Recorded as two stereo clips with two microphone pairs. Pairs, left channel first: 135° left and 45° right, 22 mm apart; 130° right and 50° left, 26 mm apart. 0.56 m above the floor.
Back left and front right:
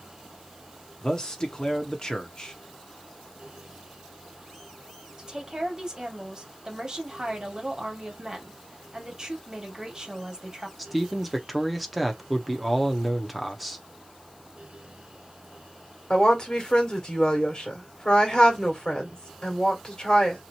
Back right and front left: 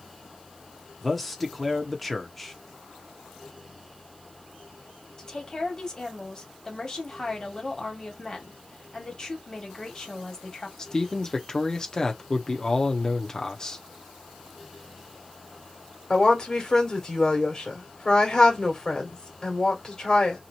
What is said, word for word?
Thus declared the Church. To take care of these animals, the merchant hired a little army of men, and the troop made a great show as they traveled. Stephen's victorious death would be all unknown to us. I want to be friends with you, Alyosha, for I have no friends, and want to try it.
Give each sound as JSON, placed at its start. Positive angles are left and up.
{"t": 1.0, "sound": "a man speaking", "azimuth_deg": 150, "distance_m": 1.0}
{"t": 5.2, "sound": "a woman speaking", "azimuth_deg": -80, "distance_m": 1.6}
{"t": 10.8, "sound": "a man speaking", "azimuth_deg": -125, "distance_m": 0.7}
{"t": 16.1, "sound": "a woman speaking", "azimuth_deg": 175, "distance_m": 1.7}